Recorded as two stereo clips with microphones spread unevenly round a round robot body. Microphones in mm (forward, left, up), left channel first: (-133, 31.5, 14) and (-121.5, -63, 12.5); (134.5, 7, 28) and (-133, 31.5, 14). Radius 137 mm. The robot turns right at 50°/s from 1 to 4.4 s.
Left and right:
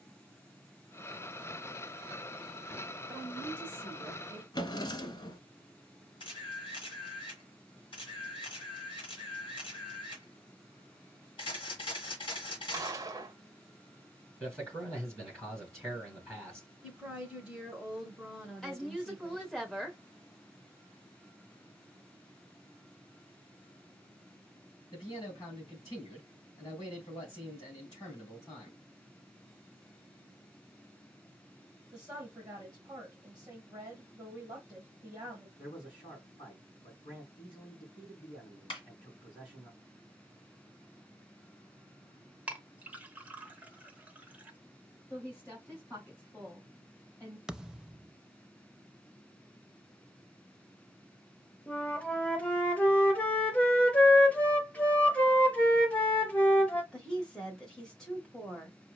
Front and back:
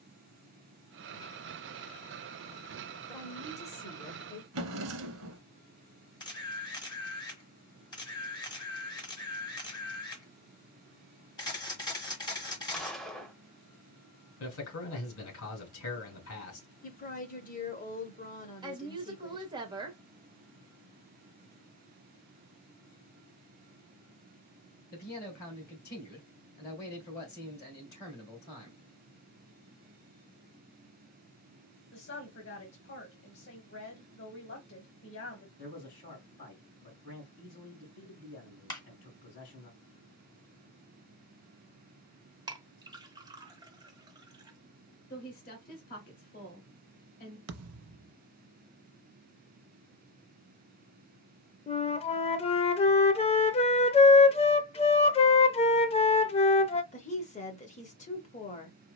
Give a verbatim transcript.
Don't need to see your face. But if the corona has been a cause of terror in the past, you pride your dear old brawn on as musical secret. as ever. The piano pounding continued, and I waited for what seemed an interminable time. The sun forgot its part and sank red, though reluctant, beyond. There was a sharp fight, but Grant easily defeated the enemy and took possession of it. So he stuffed his pockets full, and... But he said that he's too poor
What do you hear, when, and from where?
3.1 s a woman speaking: 75° right, 1.1 m; by 4.4 s 10° right, 1.1 m
4.5 s a drawer: 140° left, 0.9 m
6.2 s a camera shutter: 70° left, 1.2 m
12.7 s a gunshot: 95° right, 0.7 m
14.4 s a man speaking: 15° left, 2 m
16.8 s a woman speaking: 15° right, 0.9 m
18.6 s a woman speaking: straight behind, 0.8 m
24.9 s a man speaking: 40° left, 2.5 m
31.9 s a woman speaking: 15° right, 1.2 m
35.6 s a man speaking: 40° left, 3 m
38.7 s a clap: 70° left, 1.6 m
42.5 s a clink: 135° right, 0.9 m
45.1 s a woman speaking: 35° left, 1.9 m
47.5 s a thud: 165° right, 0.6 m
51.7 s a flute: 40° left, 0.6 m
56.9 s a woman speaking: 15° left, 0.9 m